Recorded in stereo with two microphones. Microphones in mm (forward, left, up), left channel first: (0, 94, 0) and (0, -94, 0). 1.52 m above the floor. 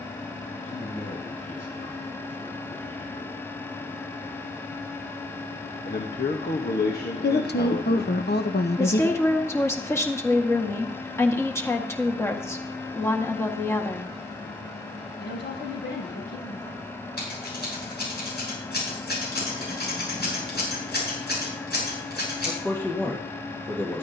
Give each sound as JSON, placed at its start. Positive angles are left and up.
{"t": 0.6, "sound": "a man speaking", "side_deg": 45, "distance_m": 7.0}
{"t": 5.8, "sound": "a man speaking", "side_deg": 55, "distance_m": 1.2}
{"t": 7.2, "sound": "a woman speaking", "side_deg": 60, "distance_m": 1.1}
{"t": 8.8, "sound": "a woman speaking", "side_deg": 15, "distance_m": 1.7}
{"t": 15.2, "sound": "a woman speaking", "side_deg": 90, "distance_m": 8.0}
{"t": 17.2, "sound": "scissors", "side_deg": 65, "distance_m": 7.5}
{"t": 22.4, "sound": "a man speaking", "side_deg": 15, "distance_m": 1.7}